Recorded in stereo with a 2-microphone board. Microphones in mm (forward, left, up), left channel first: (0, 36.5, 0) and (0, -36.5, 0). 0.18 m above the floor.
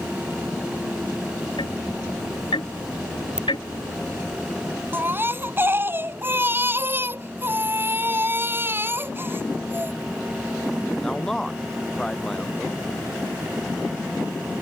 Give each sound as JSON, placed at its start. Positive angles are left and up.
{"t": 1.6, "sound": "ticking", "side_deg": 85}
{"t": 3.4, "sound": "a ringtone", "side_deg": -10}
{"t": 4.9, "sound": "a baby crying", "side_deg": -25}
{"t": 11.0, "sound": "a man speaking", "side_deg": 10}